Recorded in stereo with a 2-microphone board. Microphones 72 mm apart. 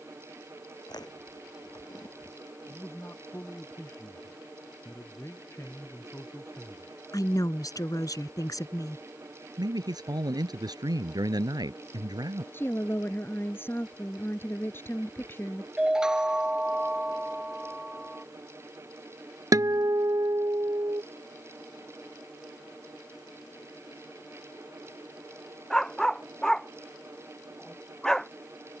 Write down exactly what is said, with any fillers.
He was not fully appreciated, but a great change in social standing. I know Mister Rozier thinks of me. Maybe he's fallen into the stream during the night and drowned. Sheila lowered her eyes softly onto the rich-toned picture in the...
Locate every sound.
0.9 s chewing: 70° left (ahead or behind)
2.7 s a man speaking: 35° left (ahead or behind)
7.1 s a woman speaking: 55° left (ahead or behind)
9.6 s a man speaking: 65° right (ahead or behind)
12.5 s a woman speaking: 30° left (ahead or behind)
15.8 s a chime: 10° right (ahead or behind)
19.5 s a guitar: 50° right (ahead or behind)
25.7 s a dog barking: 5° left (ahead or behind)